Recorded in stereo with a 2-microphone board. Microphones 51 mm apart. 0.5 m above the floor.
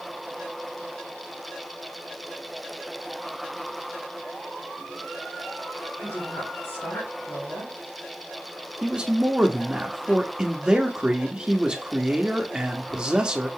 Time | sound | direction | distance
6.0 | a woman speaking | 60° left (ahead or behind) | 3 m
8.8 | a man speaking | 20° right (ahead or behind) | 0.7 m